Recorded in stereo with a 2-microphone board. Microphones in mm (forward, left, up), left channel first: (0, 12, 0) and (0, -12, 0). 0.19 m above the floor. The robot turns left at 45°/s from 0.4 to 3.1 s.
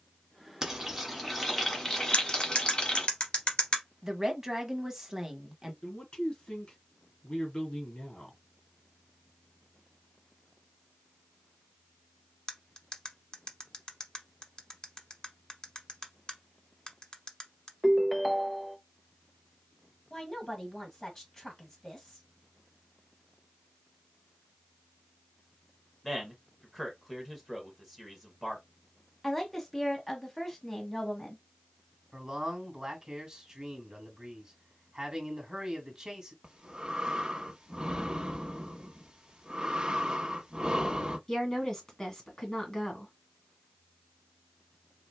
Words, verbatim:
The red dragon was slain, and... And what do you think we are building now? Why, nobody wants such truck as this. Then, Kirk cleared his throat with a series of barks. I like the spirit of the first-named nobleman. Her long black hair streamed on the breeze, having in the hurry of the chase... Pierre noticed this, but could not go.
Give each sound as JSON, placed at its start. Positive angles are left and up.
{"t": 0.6, "sound": "frying", "azimuth_deg": -160, "distance_m": 1.5}
{"t": 2.1, "sound": "cutlery clinking", "side_deg": 70, "distance_m": 1.8}
{"t": 4.0, "sound": "a woman speaking", "side_deg": -15, "distance_m": 1.1}
{"t": 5.8, "sound": "a man speaking", "side_deg": 40, "distance_m": 2.5}
{"t": 12.5, "sound": "cutlery clinking", "side_deg": 35, "distance_m": 0.9}
{"t": 17.8, "sound": "a ringtone", "side_deg": 5, "distance_m": 0.5}
{"t": 20.1, "sound": "a woman speaking", "side_deg": 25, "distance_m": 1.8}
{"t": 26.0, "sound": "a man speaking", "side_deg": 15, "distance_m": 1.5}
{"t": 29.2, "sound": "a woman speaking", "side_deg": 15, "distance_m": 1.0}
{"t": 32.1, "sound": "a man speaking", "side_deg": -20, "distance_m": 1.8}
{"t": 36.4, "sound": "breathing", "side_deg": -35, "distance_m": 0.9}
{"t": 41.3, "sound": "a woman speaking", "side_deg": 30, "distance_m": 2.0}